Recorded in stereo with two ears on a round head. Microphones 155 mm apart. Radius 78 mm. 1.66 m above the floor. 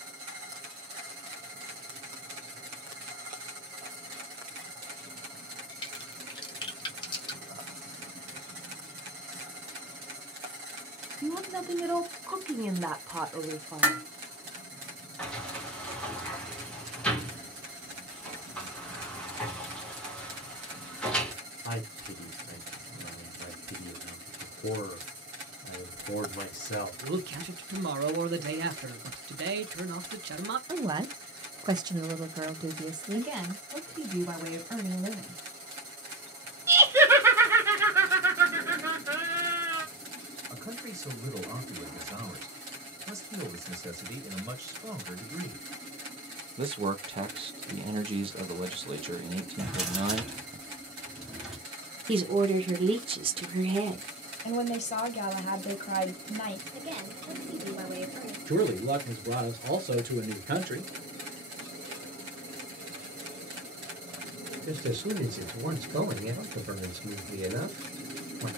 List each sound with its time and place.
5.7 s a crack: 25° left (ahead or behind), 0.9 m
11.2 s a woman speaking: 10° right (ahead or behind), 0.8 m
13.8 s dishes clattering: 10° right (ahead or behind), 0.9 m
15.2 s a sliding door: 5° left (ahead or behind), 0.9 m
21.6 s a man speaking: 60° left (ahead or behind), 0.8 m
27.0 s a man speaking: 65° right (ahead or behind), 0.7 m
30.7 s a woman speaking: 25° right (ahead or behind), 0.5 m
33.1 s a woman speaking: 15° right (ahead or behind), 1.5 m
36.7 s laughter: 15° right (ahead or behind), 0.9 m
40.5 s a man speaking: 15° right (ahead or behind), 1.3 m
46.6 s a man speaking: 30° right (ahead or behind), 0.6 m
49.6 s a drawer: 5° right (ahead or behind), 1.3 m
52.1 s a woman speaking: 30° right (ahead or behind), 0.8 m
54.4 s a woman speaking: 40° left (ahead or behind), 1.1 m
56.8 s a woman speaking: 30° right (ahead or behind), 1.1 m
58.5 s a man speaking: 55° right (ahead or behind), 1.0 m
64.7 s a man speaking: 55° right (ahead or behind), 1.0 m